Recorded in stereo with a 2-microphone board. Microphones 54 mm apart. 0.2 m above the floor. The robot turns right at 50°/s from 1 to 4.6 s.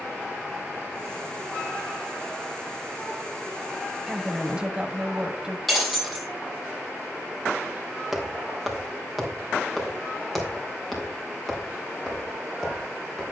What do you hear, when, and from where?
4.1 s a woman speaking: 5° right (ahead or behind), 1.1 m; by 5.6 s 20° right (ahead or behind), 1.1 m
5.7 s breaking glass: centre (ahead or behind), 3.5 m
8.1 s footsteps: 10° right (ahead or behind), 3 m; by 13.3 s 5° left (ahead or behind), 6.5 m